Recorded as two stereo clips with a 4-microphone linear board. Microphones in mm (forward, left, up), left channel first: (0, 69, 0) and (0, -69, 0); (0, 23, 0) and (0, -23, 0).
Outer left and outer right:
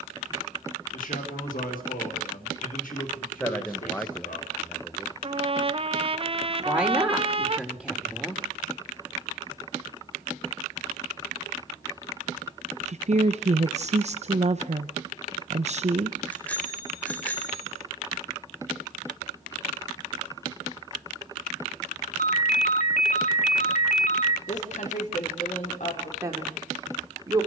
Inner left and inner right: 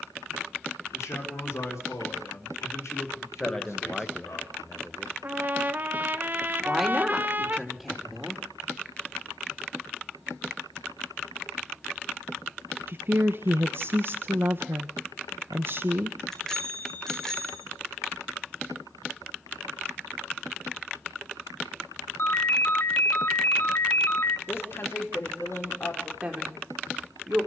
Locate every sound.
0.9 s a man speaking: 70° left (ahead or behind), 4.5 m
3.4 s a man speaking: 10° left (ahead or behind), 1.3 m
5.2 s a trumpet: 40° right (ahead or behind), 0.7 m
6.6 s a woman speaking: 5° left (ahead or behind), 3 m
12.9 s a woman speaking: 50° right (ahead or behind), 0.8 m
16.3 s a bicycle bell: 10° left (ahead or behind), 4 m
22.2 s a ringtone: 60° left (ahead or behind), 1.3 m
24.5 s a woman speaking: 55° left (ahead or behind), 4.5 m
26.2 s a woman speaking: 20° right (ahead or behind), 4 m